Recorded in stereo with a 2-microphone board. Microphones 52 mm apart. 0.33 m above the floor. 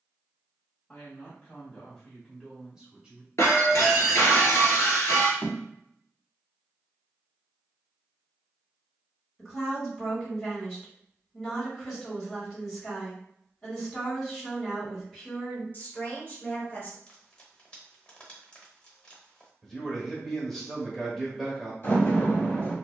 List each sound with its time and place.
0.9 s a woman speaking: 35° left (ahead or behind), 1.3 m; by 3.3 s 20° right (ahead or behind), 1.3 m
3.4 s breaking glass: 80° left, 0.7 m
5.4 s a thud: 60° left (ahead or behind), 0.6 m
9.4 s a woman speaking: 15° left (ahead or behind), 1.8 m
15.7 s a woman speaking: 40° left (ahead or behind), 1.5 m
17.1 s frying: 25° left (ahead or behind), 0.8 m
19.6 s a man speaking: 5° left (ahead or behind), 0.9 m
21.8 s a door slam: 55° left (ahead or behind), 1.1 m